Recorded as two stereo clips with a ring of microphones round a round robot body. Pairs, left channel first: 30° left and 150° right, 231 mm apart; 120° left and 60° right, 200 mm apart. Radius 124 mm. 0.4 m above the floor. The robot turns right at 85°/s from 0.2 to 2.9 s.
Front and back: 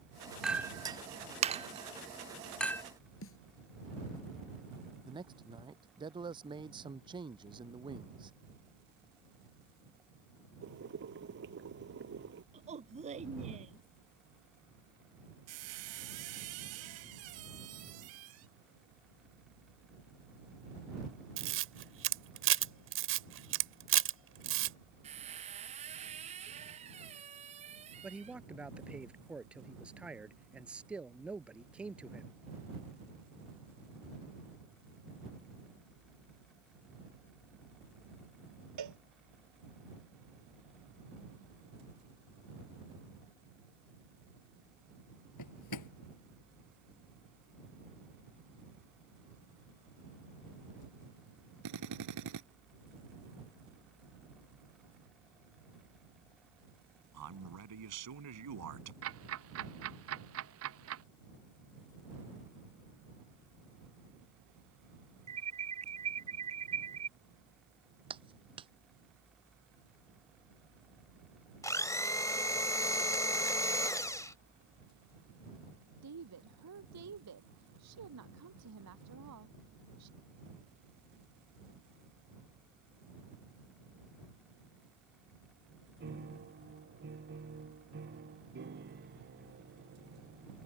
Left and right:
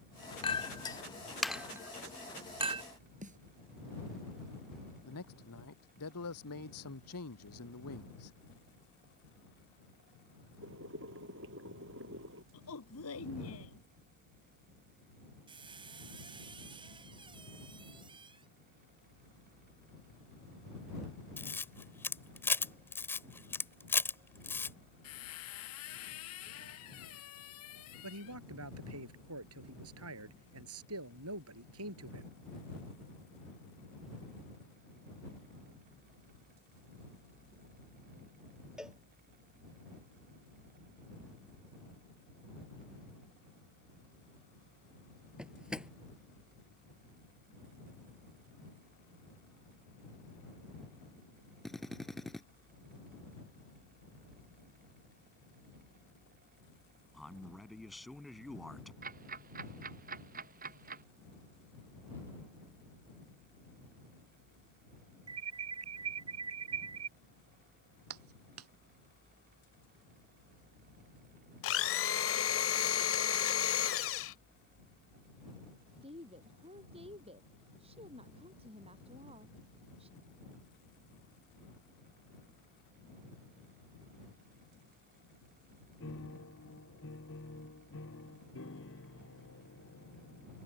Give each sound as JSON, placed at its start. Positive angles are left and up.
{"t": 0.4, "sound": "a clink", "azimuth_deg": 120}
{"t": 3.2, "sound": "a snare drum", "azimuth_deg": -5}
{"t": 5.0, "sound": "a man speaking", "azimuth_deg": 135}
{"t": 10.6, "sound": "boiling", "azimuth_deg": -105}
{"t": 12.5, "sound": "a woman speaking", "azimuth_deg": 145}
{"t": 15.5, "sound": "a squeak", "azimuth_deg": -130}
{"t": 21.4, "sound": "a camera shutter", "azimuth_deg": -160}
{"t": 25.0, "sound": "a squeak", "azimuth_deg": 145}
{"t": 28.0, "sound": "a man speaking", "azimuth_deg": -65}
{"t": 38.8, "sound": "a cowbell", "azimuth_deg": -150}
{"t": 45.4, "sound": "a drawer", "azimuth_deg": 25}
{"t": 51.6, "sound": "a drill", "azimuth_deg": -150}
{"t": 57.1, "sound": "a man speaking", "azimuth_deg": -150}
{"t": 59.0, "sound": "ticking", "azimuth_deg": -120}
{"t": 65.3, "sound": "an alarm", "azimuth_deg": -85}
{"t": 68.1, "sound": "a clap", "azimuth_deg": -80}
{"t": 71.6, "sound": "a blender", "azimuth_deg": 105}
{"t": 76.0, "sound": "a woman speaking", "azimuth_deg": -130}
{"t": 86.0, "sound": "a piano", "azimuth_deg": 160}